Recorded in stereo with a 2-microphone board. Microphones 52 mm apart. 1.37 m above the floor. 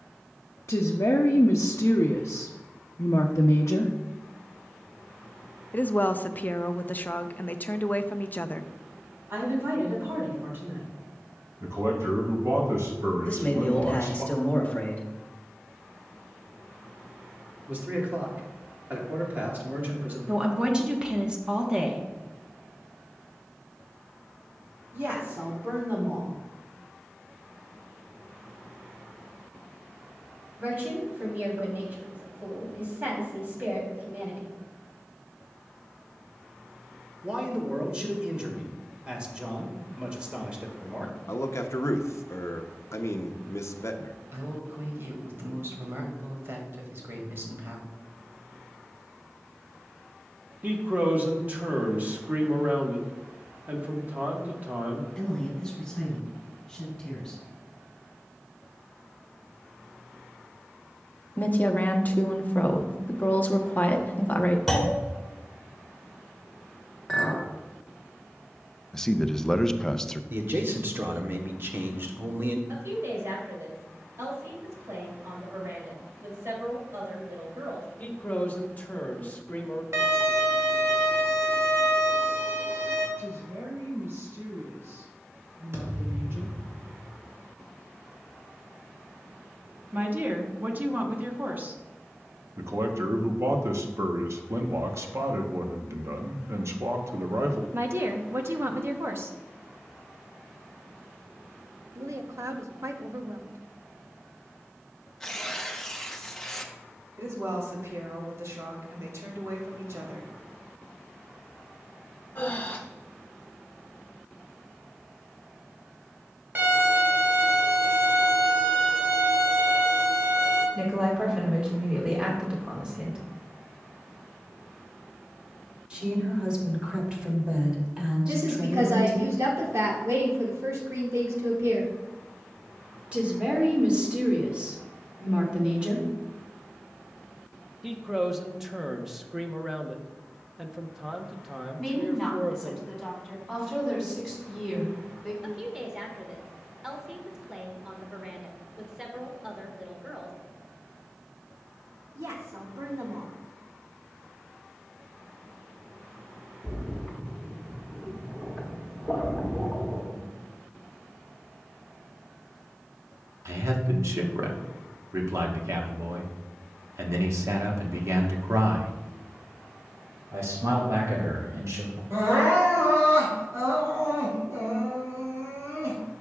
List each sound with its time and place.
0.7 s a woman speaking: 85° left, 0.6 m
5.7 s a woman speaking: 35° left (ahead or behind), 0.5 m
9.3 s a woman speaking: 55° right (ahead or behind), 3.5 m
11.6 s a man speaking: 85° right, 3.5 m
13.2 s a man speaking: 30° left (ahead or behind), 1.4 m
17.7 s a man speaking: 35° right (ahead or behind), 2 m
20.3 s a woman speaking: 15° right (ahead or behind), 1.3 m
24.9 s a woman speaking: 45° right (ahead or behind), 3 m
30.6 s a woman speaking: 40° right (ahead or behind), 3 m
37.2 s a man speaking: 20° right (ahead or behind), 1.8 m
41.3 s a man speaking: 70° left (ahead or behind), 0.7 m
44.3 s a man speaking: 55° right (ahead or behind), 2 m
50.6 s a man speaking: 35° right (ahead or behind), 1.5 m
55.1 s a man speaking: 15° left (ahead or behind), 3.5 m
61.4 s a woman speaking: 35° left (ahead or behind), 0.9 m
64.7 s a clunk: centre (ahead or behind), 3 m
67.1 s a clink: 5° left (ahead or behind), 1.9 m
68.9 s a man speaking: 10° left (ahead or behind), 0.5 m
70.3 s a man speaking: 50° right (ahead or behind), 1.0 m
72.7 s a woman speaking: 70° right (ahead or behind), 3 m
78.0 s a man speaking: 35° left (ahead or behind), 1.4 m
79.9 s a violin: 75° right (ahead or behind), 1.4 m
83.2 s a woman speaking: 65° right (ahead or behind), 3.5 m
85.7 s a thud: 65° right (ahead or behind), 2.5 m
89.9 s a woman speaking: 40° right (ahead or behind), 1.1 m
92.6 s a man speaking: 70° right (ahead or behind), 1.0 m
97.7 s a woman speaking: 55° right (ahead or behind), 0.9 m
102.0 s a woman speaking: 85° right, 0.9 m
105.2 s tearing paper: 10° left (ahead or behind), 0.9 m
107.2 s a woman speaking: 70° right (ahead or behind), 2 m
112.3 s breathing: 40° left (ahead or behind), 1.1 m
116.5 s a violin: 40° right (ahead or behind), 2.5 m
120.8 s a woman speaking: 20° right (ahead or behind), 1.9 m
125.9 s a woman speaking: 15° right (ahead or behind), 3 m
128.3 s a woman speaking: 75° right (ahead or behind), 1.8 m
133.1 s a woman speaking: 25° right (ahead or behind), 2.5 m
137.8 s a man speaking: 5° right (ahead or behind), 0.9 m
141.8 s a woman speaking: 5° right (ahead or behind), 3.5 m
143.5 s a woman speaking: 10° right (ahead or behind), 4 m
145.4 s a woman speaking: 10° right (ahead or behind), 1.6 m
152.2 s a woman speaking: 85° right, 1.8 m
156.6 s a splash: 5° left (ahead or behind), 1.6 m
163.4 s a man speaking: 85° right, 1.3 m
170.3 s a man speaking: 85° right, 2 m
172.1 s crying: 75° right (ahead or behind), 4 m